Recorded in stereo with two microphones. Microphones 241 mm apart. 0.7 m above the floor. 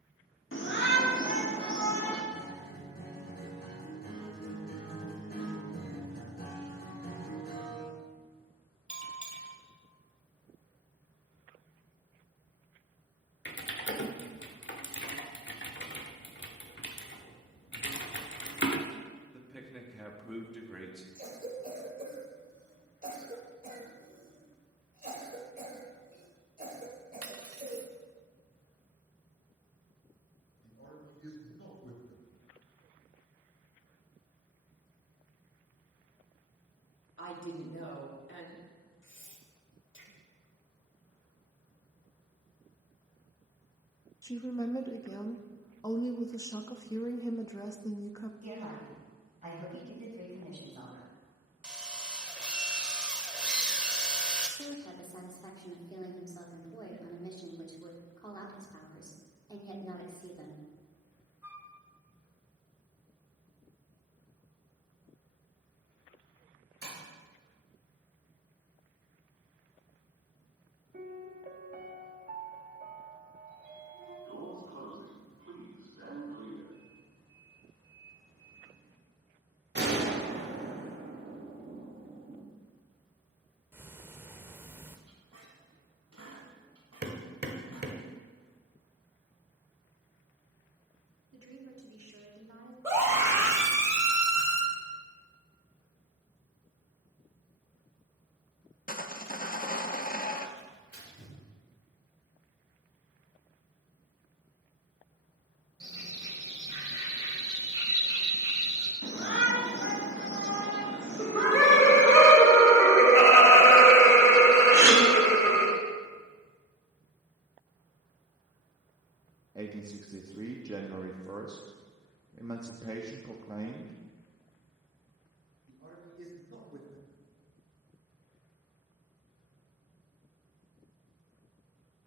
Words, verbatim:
Proved a great I didn't know, and she remembered again, only with the shock of hearing him address the new cup. Yeah. I hope you get the three commissions on her. Sure had the satisfaction of feeling himself employed on a mission which would call out his powers, and yet not exceed them. eighteen sixty-three, January first, Emancipation proclaimed. The army is not with them.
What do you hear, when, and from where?
0.5 s a shout: 55° left (ahead or behind), 1.3 m; by 2.2 s 5° left (ahead or behind), 1.5 m
2.3 s a guitar: 40° left (ahead or behind), 2.0 m
8.9 s a bell: 30° left (ahead or behind), 1.3 m
13.4 s typing on a keyboard: 50° left (ahead or behind), 0.8 m
19.3 s a man speaking: centre (ahead or behind), 1.2 m
21.1 s a cough: 35° right (ahead or behind), 2.5 m
27.2 s cutlery clinking: 75° right (ahead or behind), 0.6 m
30.6 s a man speaking: 70° left (ahead or behind), 3 m
37.2 s a woman speaking: 55° left (ahead or behind), 1.7 m
39.0 s breathing: 55° left (ahead or behind), 0.9 m
44.2 s a woman speaking: 15° left (ahead or behind), 0.5 m
48.4 s a woman speaking: 30° right (ahead or behind), 4 m
51.6 s a drill: 5° right (ahead or behind), 0.8 m
54.6 s a woman speaking: 15° left (ahead or behind), 1.6 m
61.4 s a flute: 10° right (ahead or behind), 0.8 m
66.8 s tapping: 45° left (ahead or behind), 4.5 m
70.9 s a piano: 40° right (ahead or behind), 0.7 m
73.5 s a sliding door: 60° right (ahead or behind), 2 m
79.8 s a gunshot: 45° right (ahead or behind), 1.8 m
83.7 s ticking: 10° right (ahead or behind), 0.6 m
85.1 s a squeak: 80° right, 1.7 m
87.0 s hammering: 45° right (ahead or behind), 1.0 m
91.3 s a woman speaking: 65° right (ahead or behind), 1.5 m
92.8 s a scream: 10° right (ahead or behind), 3 m
98.9 s sawing: 40° left (ahead or behind), 0.5 m
100.6 s tearing paper: 70° right (ahead or behind), 3 m
105.8 s a bird: 15° right (ahead or behind), 2.5 m
109.0 s a shout: 50° left (ahead or behind), 1.2 m
111.2 s laughter: 10° left (ahead or behind), 1.8 m
114.7 s a gasp: 10° right (ahead or behind), 1.2 m
119.5 s a man speaking: 15° right (ahead or behind), 0.6 m
125.7 s a man speaking: 60° right (ahead or behind), 2.5 m